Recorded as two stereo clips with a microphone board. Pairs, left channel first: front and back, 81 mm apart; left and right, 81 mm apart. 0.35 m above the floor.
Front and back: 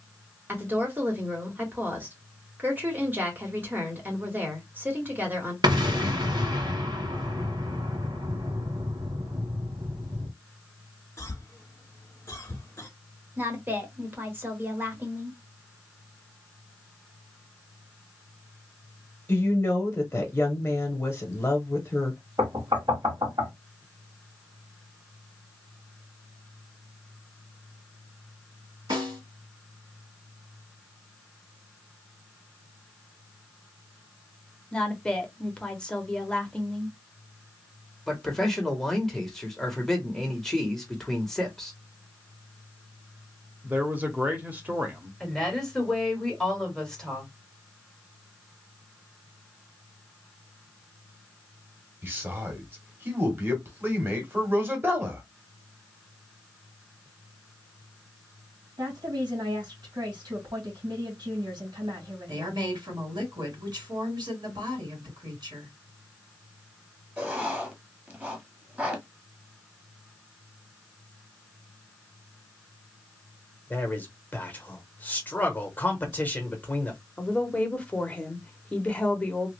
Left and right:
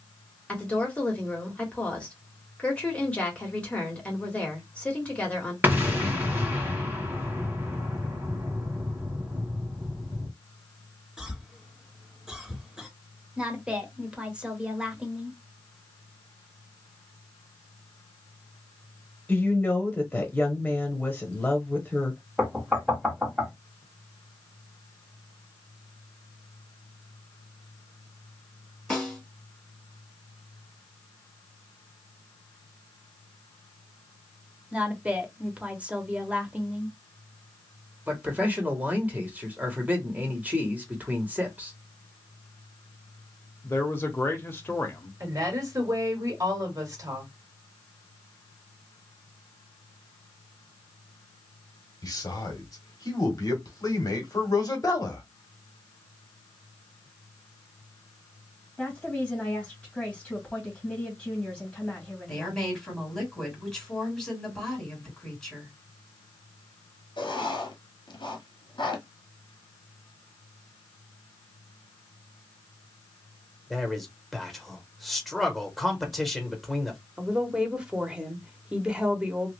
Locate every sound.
0.5 s a woman speaking: 145° left, 1.4 m
5.6 s an explosion: 155° right, 1.6 m
11.2 s a cough: 15° right, 1.5 m
13.4 s a woman speaking: 155° right, 1.0 m
19.3 s a woman speaking: 30° left, 1.0 m
22.4 s knocking: 170° right, 2 m
28.9 s a snare drum: 170° left, 2.5 m
34.7 s a woman speaking: 55° right, 0.8 m
38.1 s a man speaking: 80° right, 1.1 m
43.6 s a man speaking: 130° left, 1.0 m
45.2 s a woman speaking: 80° right, 1.7 m
52.0 s a man speaking: 120° left, 1.5 m
58.8 s a woman speaking: 165° left, 2 m
62.3 s a woman speaking: 175° left, 2.5 m
67.2 s writing: 105° left, 1.3 m
73.7 s a man speaking: straight ahead, 1.1 m
77.2 s a woman speaking: 35° right, 0.8 m